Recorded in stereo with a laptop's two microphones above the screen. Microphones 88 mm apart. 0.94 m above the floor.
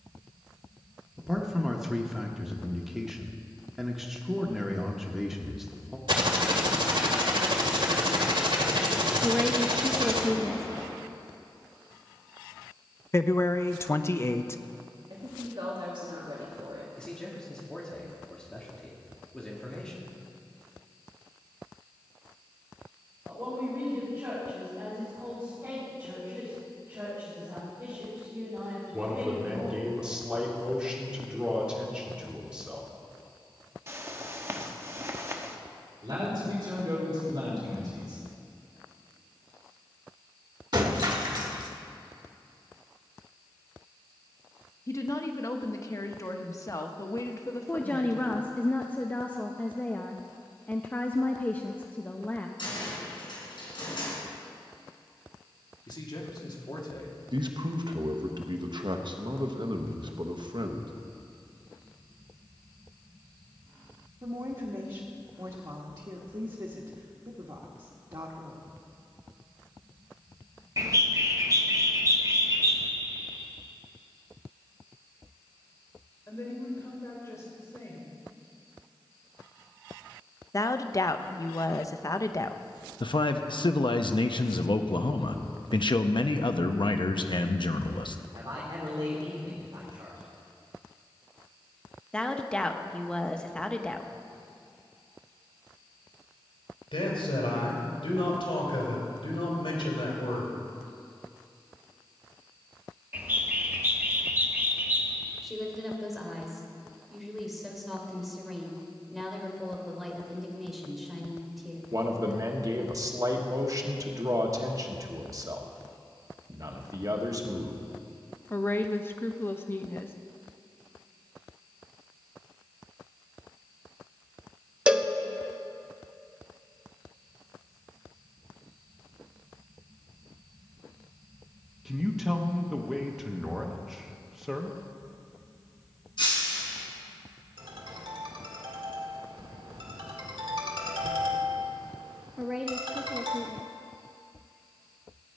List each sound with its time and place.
1.2 s a man speaking: 5° right (ahead or behind), 0.8 m
6.1 s typing on a keyboard: 65° right (ahead or behind), 1.9 m
9.2 s a woman speaking: 5° left (ahead or behind), 0.5 m
13.1 s a man speaking: 30° left (ahead or behind), 0.5 m
15.1 s a woman speaking: 60° right (ahead or behind), 2 m
17.0 s a man speaking: 10° left (ahead or behind), 2 m
23.3 s a woman speaking: 30° right (ahead or behind), 5 m
28.9 s a man speaking: 10° right (ahead or behind), 3 m
33.9 s a whoosh: 30° right (ahead or behind), 1.2 m
36.0 s a man speaking: 45° right (ahead or behind), 3.5 m
40.7 s breaking glass: 55° right (ahead or behind), 1.3 m
44.9 s a woman speaking: 35° left (ahead or behind), 0.8 m
47.7 s a woman speaking: 20° left (ahead or behind), 0.7 m
52.6 s a cupboard door: 60° left (ahead or behind), 4.5 m
55.9 s a man speaking: 50° left (ahead or behind), 2 m
57.3 s a man speaking: 55° right (ahead or behind), 1.0 m
64.2 s a woman speaking: 50° right (ahead or behind), 1.1 m
70.8 s a bird: 40° right (ahead or behind), 1.2 m
76.3 s a woman speaking: 35° left (ahead or behind), 4 m
80.5 s a woman speaking: 40° left (ahead or behind), 0.5 m
83.0 s a man speaking: 65° left (ahead or behind), 0.8 m
88.3 s a man speaking: 45° right (ahead or behind), 4 m
92.1 s a woman speaking: 10° left (ahead or behind), 0.7 m
96.9 s a man speaking: 80° left, 3.5 m
103.1 s a bird: 25° right (ahead or behind), 1.0 m
105.4 s a woman speaking: centre (ahead or behind), 3 m
111.9 s a man speaking: 40° right (ahead or behind), 1.1 m
118.5 s a woman speaking: 25° left (ahead or behind), 0.7 m
124.9 s a cowbell: 15° right (ahead or behind), 1.0 m
131.8 s a man speaking: 5° right (ahead or behind), 0.7 m
136.2 s breaking glass: 65° left (ahead or behind), 5 m
137.6 s a ringtone: 75° right (ahead or behind), 2 m
142.4 s a woman speaking: 10° right (ahead or behind), 0.7 m